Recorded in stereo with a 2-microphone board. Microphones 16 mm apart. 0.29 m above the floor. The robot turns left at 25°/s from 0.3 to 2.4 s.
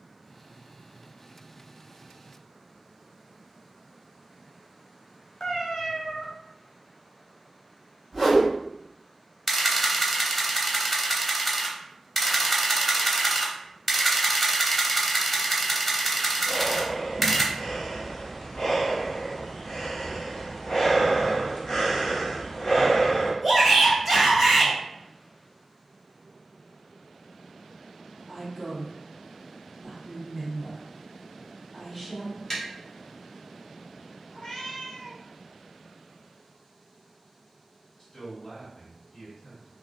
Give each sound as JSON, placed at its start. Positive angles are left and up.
{"t": 5.4, "sound": "a cat meowing", "side_deg": 45, "distance_m": 0.8}
{"t": 8.1, "sound": "a whoosh", "side_deg": -10, "distance_m": 1.6}
{"t": 9.5, "sound": "a camera shutter", "side_deg": 20, "distance_m": 0.6}
{"t": 16.4, "sound": "breathing", "side_deg": 60, "distance_m": 1.2}
{"t": 23.4, "sound": "a shout", "side_deg": -10, "distance_m": 1.5}
{"t": 28.3, "sound": "a woman speaking", "side_deg": -5, "distance_m": 1.7}
{"t": 32.5, "sound": "tapping", "side_deg": 35, "distance_m": 0.8}
{"t": 34.3, "sound": "a cat meowing", "side_deg": 75, "distance_m": 1.5}
{"t": 38.0, "sound": "a man speaking", "side_deg": 40, "distance_m": 1.9}